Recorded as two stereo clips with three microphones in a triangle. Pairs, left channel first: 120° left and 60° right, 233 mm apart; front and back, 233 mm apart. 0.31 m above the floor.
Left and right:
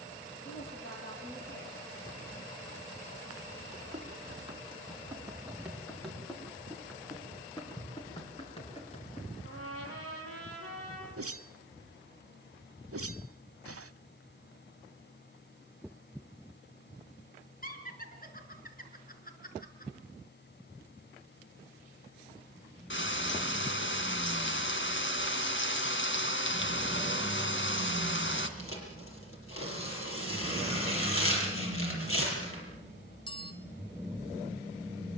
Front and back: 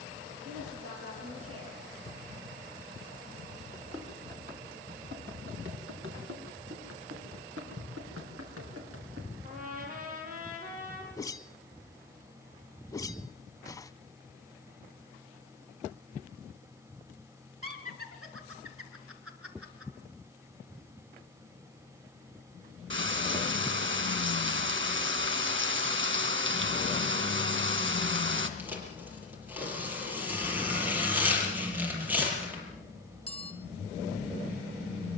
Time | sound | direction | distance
0.5 | a woman speaking | 165° left | 9 m
3.7 | running footsteps | 120° right | 5 m
9.4 | a trumpet | 125° left | 6.5 m
11.2 | a whoosh | 75° right | 0.6 m
17.6 | laughter | 170° left | 5.5 m
22.9 | frying | 150° left | 2.5 m
28.6 | tearing paper | 95° left | 7 m
33.3 | a bell | 170° right | 2 m